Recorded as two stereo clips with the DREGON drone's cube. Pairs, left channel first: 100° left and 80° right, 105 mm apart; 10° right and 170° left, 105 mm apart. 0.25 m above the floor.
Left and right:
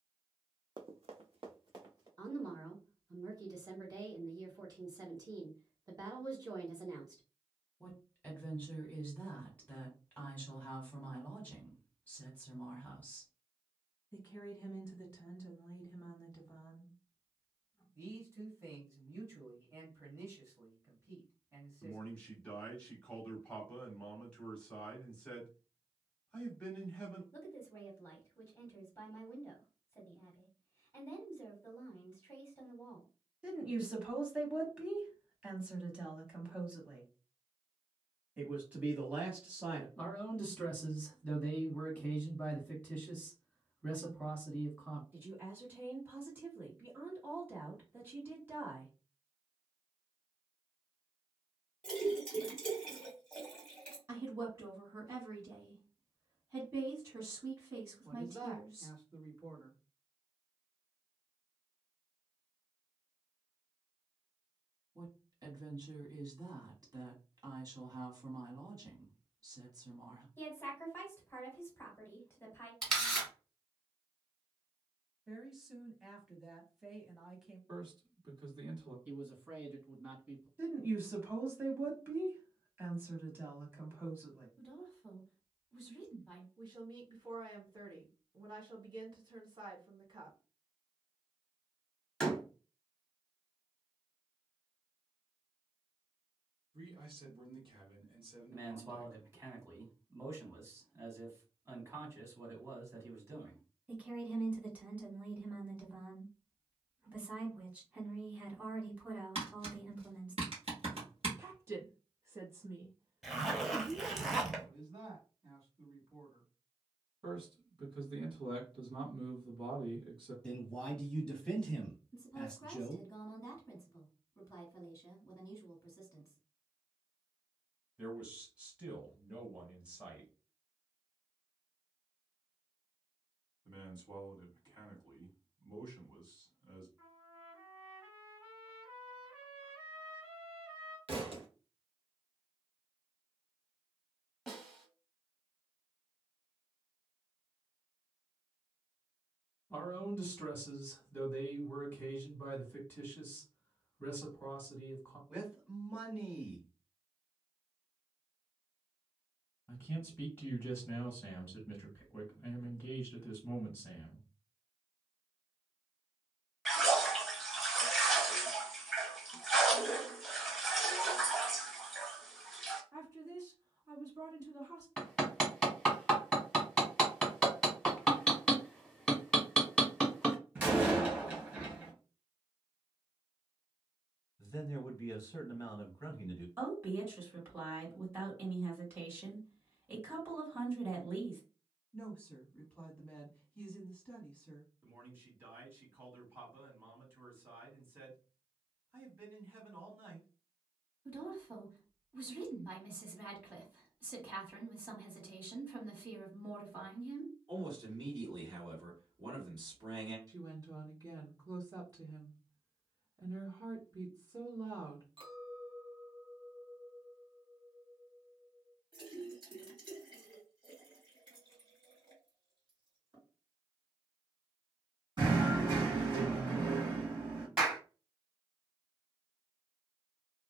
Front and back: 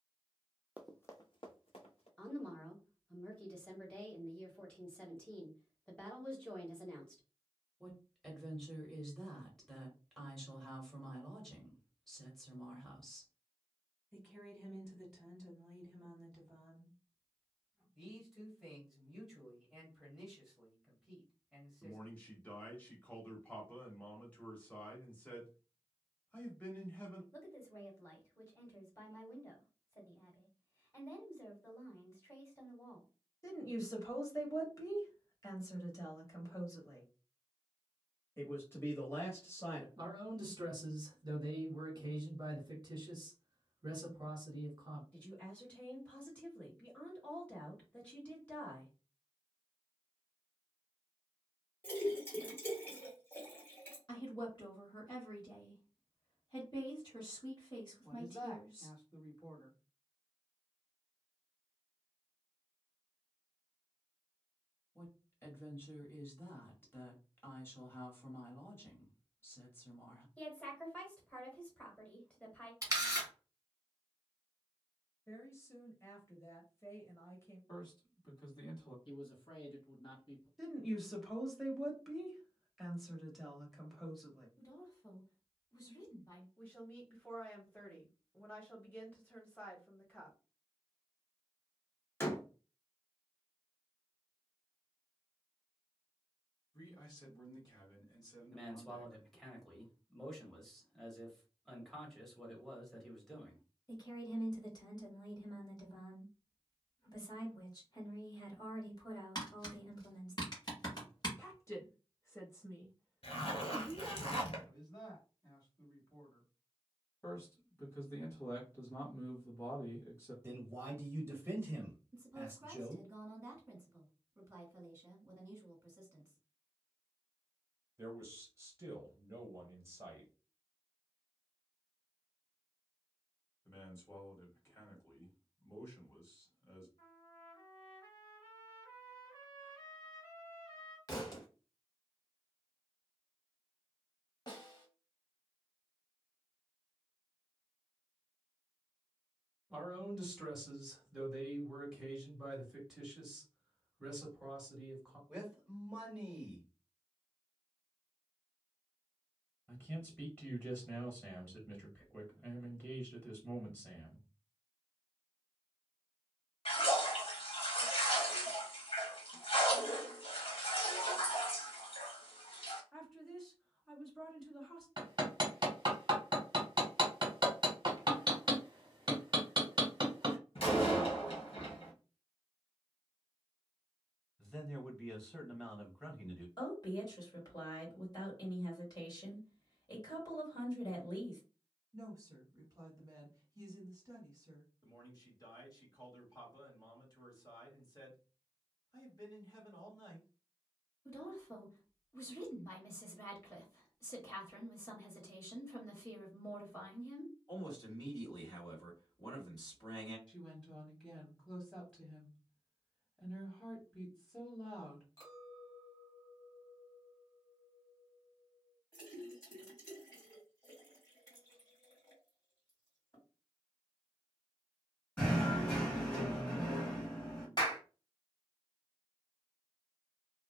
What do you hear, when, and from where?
0.8 s running footsteps: 115° right, 0.6 m; by 2.1 s 30° right, 1.8 m
2.2 s a woman speaking: 85° right, 1.6 m
7.8 s a woman speaking: 70° left, 1.2 m
14.1 s a woman speaking: 85° left, 1.4 m
17.9 s a man speaking: 105° right, 1.5 m
21.8 s a man speaking: 40° left, 0.9 m
27.3 s a woman speaking: 40° left, 1.1 m
33.4 s a woman speaking: 10° right, 1.0 m
38.4 s a man speaking: 30° right, 0.9 m
40.0 s a man speaking: 170° left, 1.1 m
45.1 s a woman speaking: 60° right, 1.4 m
51.8 s a splash: 25° left, 1.2 m
54.1 s a woman speaking: 30° right, 1.2 m
58.0 s a man speaking: 40° right, 1.8 m
65.0 s a woman speaking: 65° right, 1.2 m
70.4 s a woman speaking: 60° left, 1.1 m
72.8 s a camera shutter: 170° right, 1.5 m
75.3 s a woman speaking: straight ahead, 1.0 m
77.7 s a man speaking: 45° right, 1.8 m
79.0 s a man speaking: 15° right, 1.8 m
80.6 s a woman speaking: 100° right, 0.9 m
84.6 s a woman speaking: 5° left, 1.0 m
86.6 s a woman speaking: 80° right, 1.5 m
92.2 s a door slam: 25° left, 1.0 m
96.7 s a man speaking: 60° right, 1.9 m
98.5 s a man speaking: 95° right, 1.2 m
103.9 s a woman speaking: 10° right, 1.3 m
109.3 s tapping: 60° right, 1.5 m
111.4 s a woman speaking: 45° right, 1.0 m
113.2 s a zipper: 10° left, 0.8 m
114.6 s a man speaking: 35° right, 1.9 m
117.2 s a man speaking: 70° right, 1.7 m
120.4 s a man speaking: 165° left, 1.0 m
122.1 s a woman speaking: 125° left, 1.2 m
128.0 s a man speaking: 145° right, 1.3 m
133.7 s a man speaking: 65° right, 1.5 m
137.0 s a trumpet: 10° right, 1.9 m
141.1 s a thud: 65° right, 1.2 m
144.5 s a snare drum: 10° left, 1.1 m
149.7 s a man speaking: 95° left, 1.5 m
155.3 s a man speaking: 130° right, 1.5 m
159.7 s a man speaking: 50° left, 1.3 m
166.7 s a splash: 10° left, 0.9 m
172.9 s a woman speaking: 90° right, 1.8 m
175.0 s hammering: 175° right, 1.1 m
180.6 s a door slam: 10° right, 1.3 m
184.4 s a man speaking: 75° left, 1.2 m
186.6 s a woman speaking: 25° right, 1.7 m
191.9 s a woman speaking: 170° left, 1.1 m
194.8 s a man speaking: 30° right, 1.4 m
201.1 s a woman speaking: 30° right, 1.5 m
207.5 s a man speaking: 50° right, 2.0 m
210.3 s a woman speaking: 85° right, 1.7 m
215.2 s a clink: 60° right, 1.4 m
218.9 s a splash: 65° right, 2 m
225.2 s knocking: 80° right, 1.8 m
227.6 s a clap: straight ahead, 1.4 m